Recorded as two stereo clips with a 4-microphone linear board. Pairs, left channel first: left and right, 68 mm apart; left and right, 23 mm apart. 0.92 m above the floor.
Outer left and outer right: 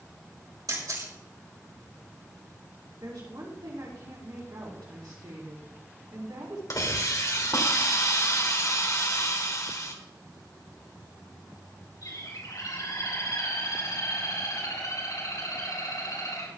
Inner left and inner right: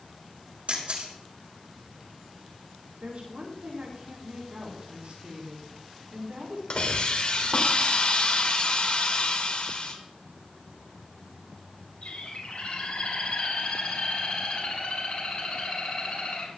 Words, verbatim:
There's one thing I can't make out when I'm skating, and that is...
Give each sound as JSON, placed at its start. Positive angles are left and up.
{"t": 0.7, "sound": "a camera shutter", "side_deg": -65, "distance_m": 4.0}
{"t": 3.0, "sound": "a woman speaking", "side_deg": -75, "distance_m": 6.0}
{"t": 6.7, "sound": "a hiss", "side_deg": 55, "distance_m": 1.8}
{"t": 12.0, "sound": "a bird", "side_deg": 60, "distance_m": 4.5}